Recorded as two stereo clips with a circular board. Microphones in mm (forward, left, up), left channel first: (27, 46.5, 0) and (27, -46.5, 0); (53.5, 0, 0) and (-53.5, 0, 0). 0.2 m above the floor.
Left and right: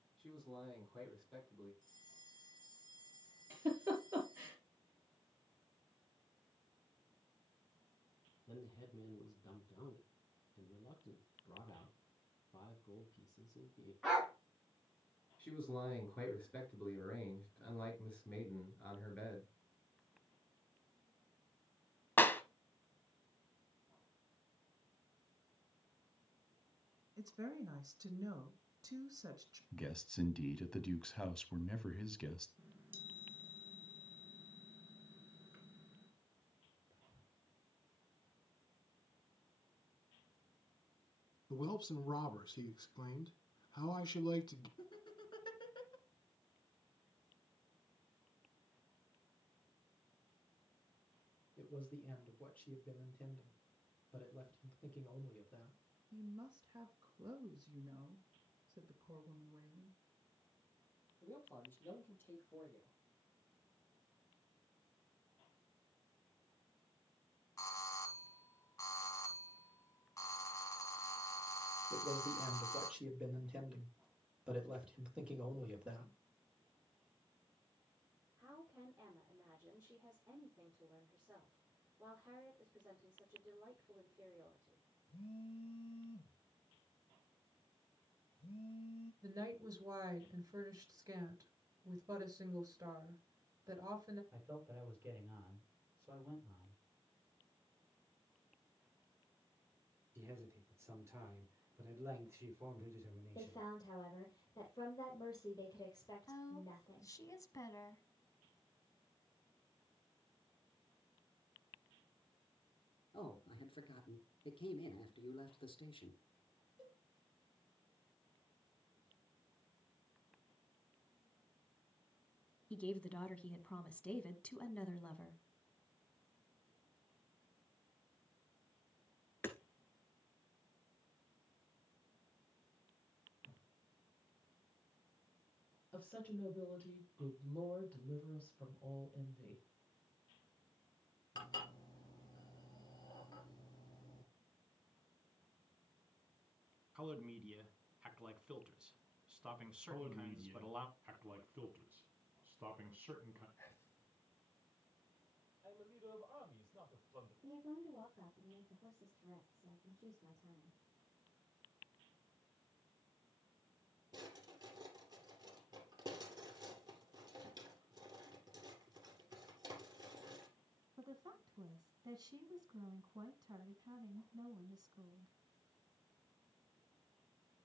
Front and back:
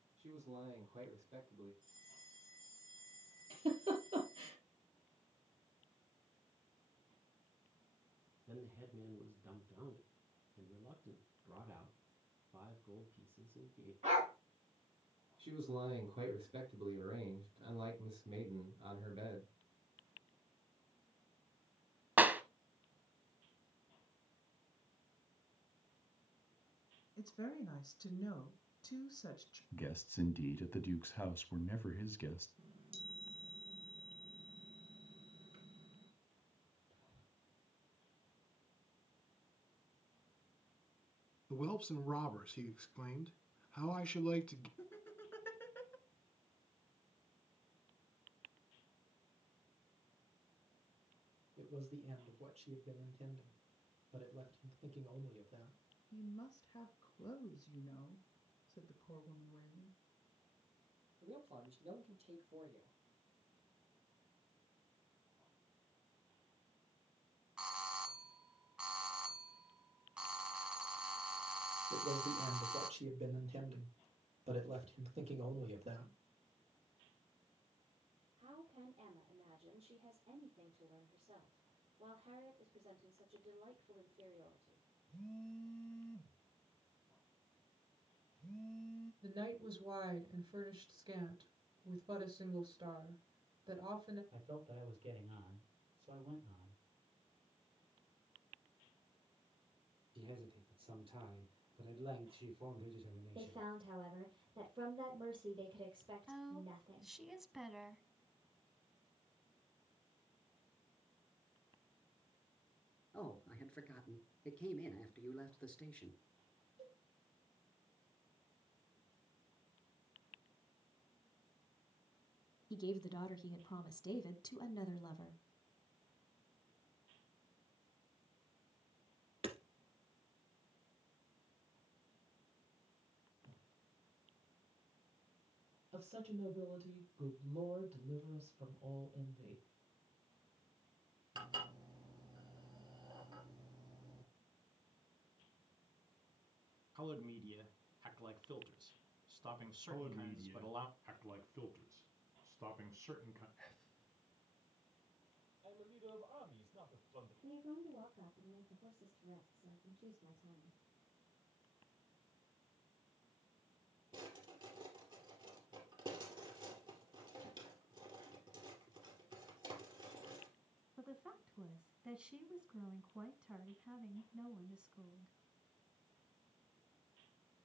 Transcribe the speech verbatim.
She was lying quite respectably. Then the headman was dumbfounded and reluctant, brought out five gold pieces and gave her. She was lying quite respectably arranged, unlike Miss Maiden on her bed. It's very nice to know two such guests indeed at the Duke's house were never his guests. The whelps and robbers, he exclaimed. How I should like to... It was the end of what she had been intending, but it left him thinking only of them. You must have clothes, you know, said the poor woman wailing. The real plunge no one can take for you. It was the end of what she had been intending, but it left him thinking only of them. How can Emma imagine she has anything to learn herself, while Harriet is presenting such a delightful inferiority? The night was wide and furnished scant, with but a single star, that often... I felt that I was getting on, so I went on. She hesitated some time, but at length she formed her determination. They found, however, that from that mercy they could expect oh, nothing. She is better. Oh, I had forgotten. It came in after you left the station. He gave the daughter he had promised David to another lover. Of such a nobility, good Lord, deliver us from all envy. Colored media act like filters, stopping certain Colored kinds, media but allow act like filters, stopping certain kinds. I'm a leader of armies, not of plunder. We are going to walk up and make the horses to rest so I can choose my time. But the fact was that she was growing quite tired of having no one to scold.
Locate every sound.
0.2 s a man speaking: 175° left, 6.5 m
1.8 s a bell: 130° left, 2.5 m
3.5 s a giggle: 150° right, 3.5 m
8.5 s a man speaking: 120° left, 1.9 m
14.0 s a dog barking: straight behind, 7 m
15.4 s a man speaking: 165° left, 4 m
22.2 s a clap: 125° left, 0.8 m
27.2 s a woman speaking: 45° right, 2 m
29.7 s a man speaking: 25° left, 1.0 m
32.6 s a chime: 155° right, 2.5 m
36.9 s whispering: 145° right, 5.5 m
41.5 s a man speaking: 75° left, 1.6 m
44.8 s laughter: 70° left, 1.9 m
51.6 s a man speaking: 165° left, 5 m
56.1 s a woman speaking: 45° right, 1.9 m
61.2 s a man speaking: 160° left, 5 m
67.6 s a doorbell: 105° left, 1.7 m
71.9 s a man speaking: 170° right, 5.5 m
78.4 s a woman speaking: 160° right, 7 m
85.1 s a phone buzzing: 85° left, 2.0 m
89.2 s a woman speaking: 140° right, 3.5 m
94.3 s a man speaking: 160° right, 6 m
100.2 s a man speaking: 150° right, 4 m
103.3 s a woman speaking: 140° left, 4.5 m
106.3 s a woman speaking: 95° left, 1.2 m
113.1 s a man speaking: 80° left, 2.5 m
116.8 s a cowbell: 165° right, 6.5 m
122.7 s a woman speaking: 20° left, 1.3 m
129.4 s hammering: 155° left, 1.4 m
133.4 s a whoosh: 160° left, 5.5 m
135.9 s a woman speaking: 165° left, 5.5 m
141.3 s dishes clattering: 135° left, 3 m
146.9 s a man speaking: 165° right, 1.9 m
149.9 s a man speaking: 145° right, 1.4 m
153.6 s whispering: 75° left, 1.1 m
155.6 s a man speaking: 160° right, 7 m
157.4 s a woman speaking: 145° right, 5.5 m
164.1 s a drawer: 135° right, 2.5 m
171.0 s a woman speaking: 105° right, 1.3 m